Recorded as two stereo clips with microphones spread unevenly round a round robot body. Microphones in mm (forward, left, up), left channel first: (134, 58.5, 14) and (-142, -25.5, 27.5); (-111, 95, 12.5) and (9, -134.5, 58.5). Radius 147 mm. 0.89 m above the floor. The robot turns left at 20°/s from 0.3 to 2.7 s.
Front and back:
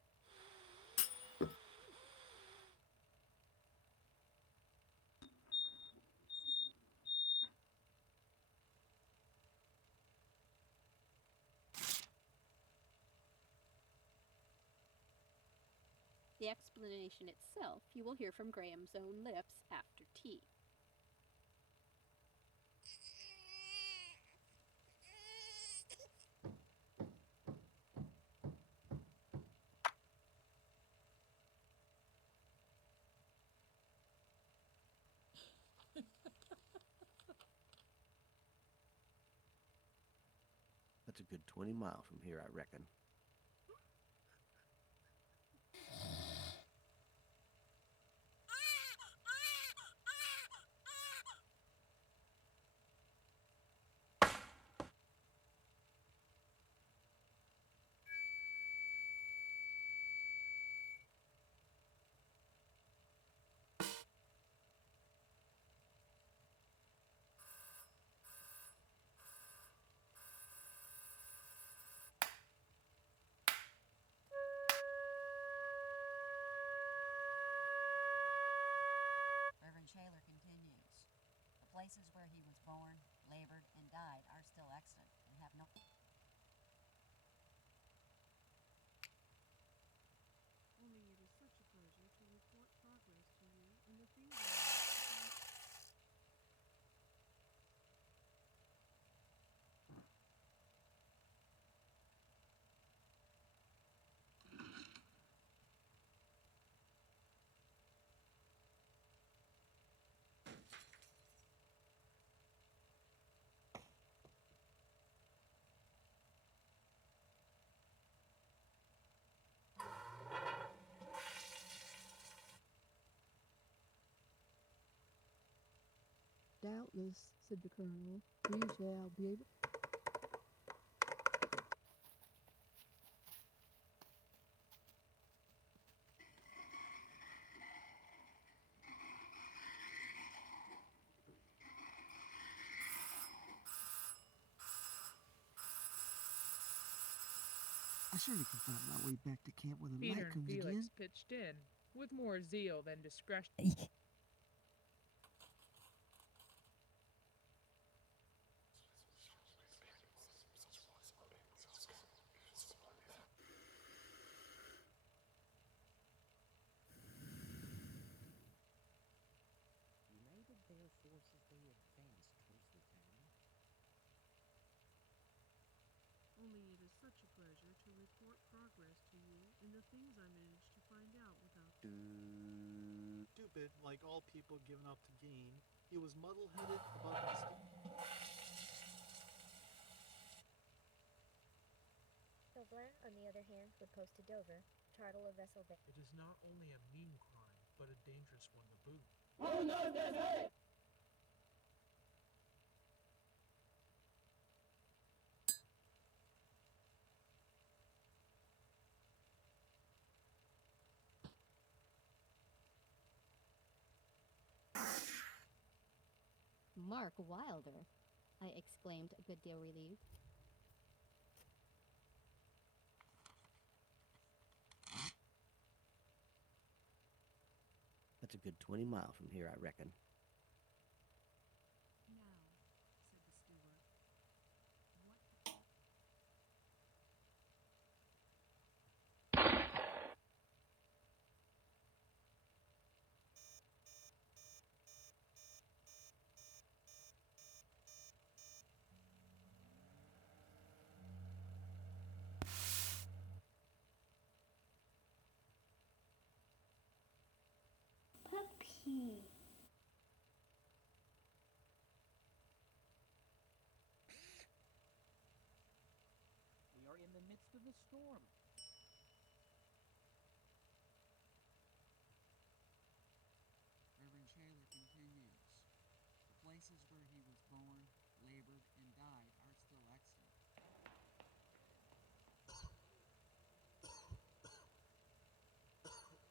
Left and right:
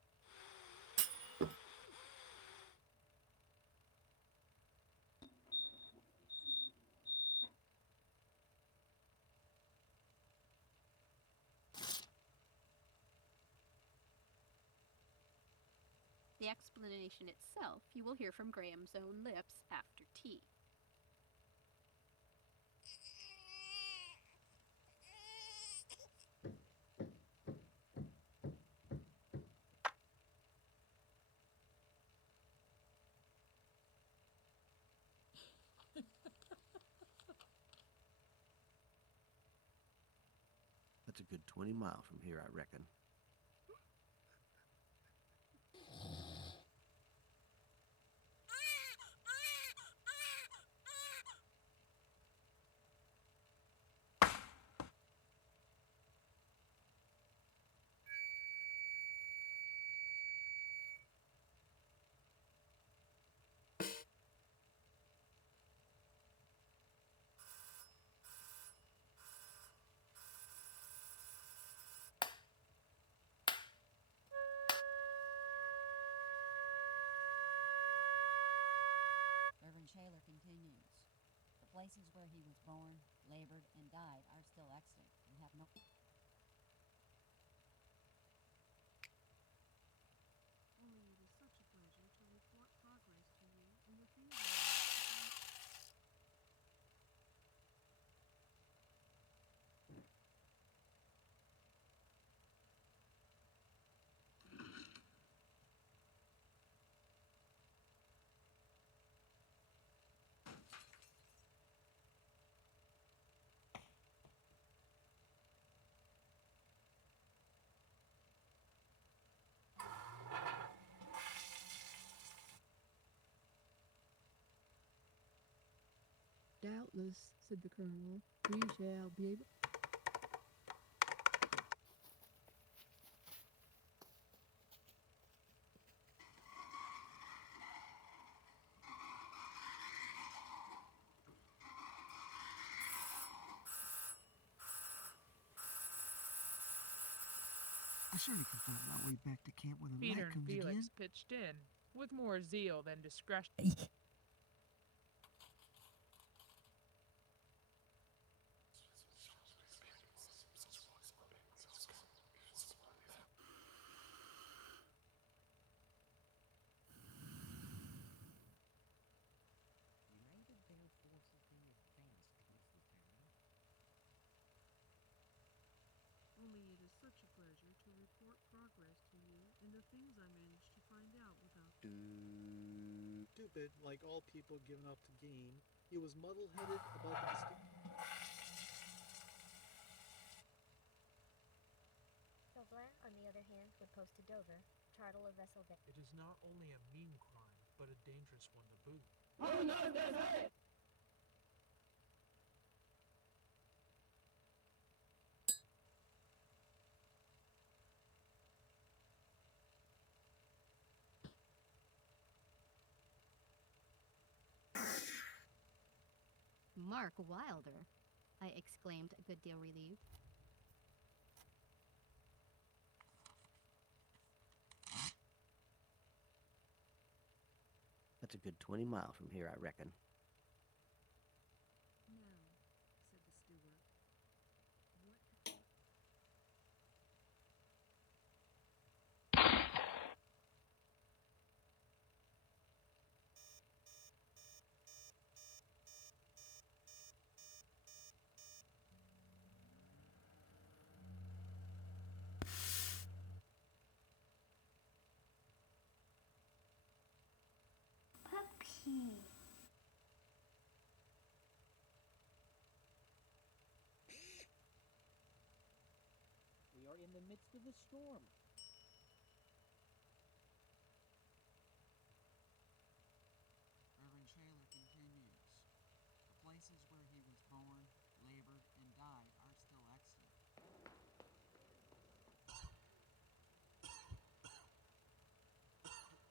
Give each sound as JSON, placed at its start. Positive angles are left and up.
{"t": 1.0, "sound": "a clunk", "azimuth_deg": -15}
{"t": 5.2, "sound": "a fire alarm", "azimuth_deg": 45}
{"t": 11.7, "sound": "tearing paper", "azimuth_deg": -175}
{"t": 16.4, "sound": "a woman speaking", "azimuth_deg": -90}
{"t": 22.8, "sound": "a baby crying", "azimuth_deg": 140}
{"t": 26.4, "sound": "hammering", "azimuth_deg": 165}
{"t": 29.8, "sound": "a clap", "azimuth_deg": 30}
{"t": 35.3, "sound": "a giggle", "azimuth_deg": 150}
{"t": 41.1, "sound": "a man speaking", "azimuth_deg": -70}
{"t": 43.7, "sound": "a giggle", "azimuth_deg": -110}
{"t": 45.7, "sound": "snoring", "azimuth_deg": 40}
{"t": 48.5, "sound": "a baby crying", "azimuth_deg": 60}
{"t": 54.2, "sound": "a door slam", "azimuth_deg": 105}
{"t": 58.1, "sound": "a flute", "azimuth_deg": -20}
{"t": 63.8, "sound": "a snare drum", "azimuth_deg": 175}
{"t": 67.4, "sound": "a doorbell", "azimuth_deg": -70}
{"t": 72.2, "sound": "a clap", "azimuth_deg": -175}
{"t": 74.3, "sound": "a flute", "azimuth_deg": -75}
{"t": 79.6, "sound": "a woman speaking", "azimuth_deg": 10}
{"t": 85.8, "sound": "a guitar", "azimuth_deg": 175}
{"t": 89.0, "sound": "a finger snap", "azimuth_deg": 35}
{"t": 90.8, "sound": "a woman speaking", "azimuth_deg": -100}
{"t": 94.3, "sound": "sawing", "azimuth_deg": 95}
{"t": 99.9, "sound": "a thud", "azimuth_deg": 60}
{"t": 104.4, "sound": "a drawer", "azimuth_deg": 155}
{"t": 110.5, "sound": "breaking glass", "azimuth_deg": 140}
{"t": 113.7, "sound": "a door slam", "azimuth_deg": 120}
{"t": 119.8, "sound": "a running tap", "azimuth_deg": -75}
{"t": 126.6, "sound": "a woman speaking", "azimuth_deg": -45}
{"t": 128.4, "sound": "typing on a keyboard", "azimuth_deg": 95}
{"t": 131.8, "sound": "running footsteps", "azimuth_deg": -170}
{"t": 136.2, "sound": "a sliding door", "azimuth_deg": 80}
{"t": 142.8, "sound": "a doorbell", "azimuth_deg": -150}
{"t": 148.1, "sound": "a man speaking", "azimuth_deg": 120}
{"t": 150.0, "sound": "a woman speaking", "azimuth_deg": -35}
{"t": 153.6, "sound": "breathing", "azimuth_deg": -50}
{"t": 155.2, "sound": "cutlery clinking", "azimuth_deg": 115}
{"t": 158.7, "sound": "whispering", "azimuth_deg": -75}
{"t": 163.4, "sound": "breathing", "azimuth_deg": -40}
{"t": 170.1, "sound": "a man speaking", "azimuth_deg": 125}
{"t": 176.4, "sound": "a woman speaking", "azimuth_deg": 150}
{"t": 181.8, "sound": "singing", "azimuth_deg": 120}
{"t": 183.4, "sound": "a man speaking", "azimuth_deg": 165}
{"t": 186.5, "sound": "a running tap", "azimuth_deg": 125}
{"t": 192.6, "sound": "a woman speaking", "azimuth_deg": 135}
{"t": 195.9, "sound": "a woman speaking", "azimuth_deg": -25}
{"t": 199.4, "sound": "a shout", "azimuth_deg": -90}
{"t": 205.5, "sound": "tapping", "azimuth_deg": -135}
{"t": 211.2, "sound": "a whoosh", "azimuth_deg": 160}
{"t": 214.8, "sound": "a gunshot", "azimuth_deg": 160}
{"t": 216.8, "sound": "a woman speaking", "azimuth_deg": -50}
{"t": 220.0, "sound": "keys jangling", "azimuth_deg": -50}
{"t": 223.0, "sound": "tearing paper", "azimuth_deg": -75}
{"t": 228.2, "sound": "a man speaking", "azimuth_deg": -170}
{"t": 232.1, "sound": "a woman speaking", "azimuth_deg": 170}
{"t": 235.5, "sound": "a snare drum", "azimuth_deg": 170}
{"t": 239.3, "sound": "a gunshot", "azimuth_deg": 115}
{"t": 243.4, "sound": "an alarm clock", "azimuth_deg": -105}
{"t": 248.9, "sound": "a microwave", "azimuth_deg": 155}
{"t": 252.4, "sound": "a hiss", "azimuth_deg": 160}
{"t": 258.1, "sound": "a child speaking", "azimuth_deg": 90}
{"t": 264.1, "sound": "a drill", "azimuth_deg": 180}
{"t": 266.7, "sound": "a man speaking", "azimuth_deg": 180}
{"t": 268.6, "sound": "a bell", "azimuth_deg": 110}
{"t": 274.0, "sound": "a woman speaking", "azimuth_deg": 140}
{"t": 280.6, "sound": "footsteps", "azimuth_deg": -165}
{"t": 282.5, "sound": "a cough", "azimuth_deg": -60}